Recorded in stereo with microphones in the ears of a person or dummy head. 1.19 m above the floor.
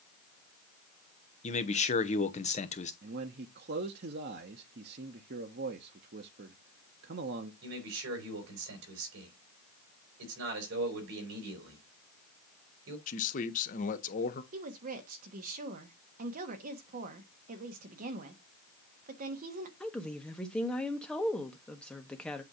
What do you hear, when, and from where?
1.4 s a man speaking: 25° left (ahead or behind), 0.7 m
3.0 s a man speaking: 55° right (ahead or behind), 0.7 m
7.6 s a man speaking: 75° right (ahead or behind), 3.5 m
13.1 s a man speaking: 40° left (ahead or behind), 0.6 m
14.5 s a woman speaking: 50° right (ahead or behind), 1.2 m
19.8 s a woman speaking: centre (ahead or behind), 1.0 m